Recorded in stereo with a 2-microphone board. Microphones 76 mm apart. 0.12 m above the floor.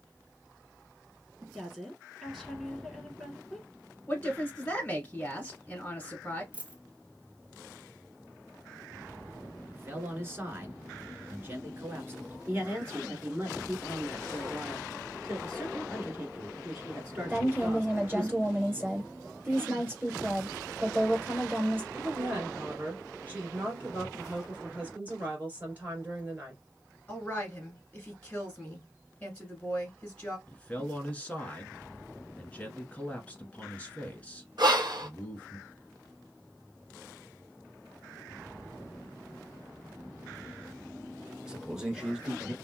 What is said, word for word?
Does it? asked Henrietta unabashedly. What difference does that make? He asked, in honest surprise. Fell on his side and gently collapsed. He had answered that he must keep on that for a while, till a certain undertaking which he had started. Then came to him a gentlewoman and said, "These nights be fled, but they will come again this." Again, however, she did not give up the hope of her husband's arrival sometime during the night. "I'll ride him if he kills me," answered the boy, his jaw. He fell on his side and gently collapsed upon his face. Moved. Supposing she is beaten.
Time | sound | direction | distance
1.5 | a woman speaking | 5° right (ahead or behind) | 1.8 m
4.1 | a woman speaking | 15° left (ahead or behind) | 1.3 m
6.5 | a dropped coin | 20° right (ahead or behind) | 1.6 m
9.7 | a man speaking | 30° right (ahead or behind) | 1.4 m
12.5 | a woman speaking | 25° right (ahead or behind) | 1.7 m
17.3 | a woman speaking | 25° right (ahead or behind) | 1.8 m
21.9 | a woman speaking | 20° right (ahead or behind) | 2 m
27.1 | a woman speaking | 15° left (ahead or behind) | 1.3 m
30.5 | a man speaking | 15° left (ahead or behind) | 1.1 m
34.6 | breathing | 70° right (ahead or behind) | 0.7 m
41.5 | a man speaking | 10° right (ahead or behind) | 1.2 m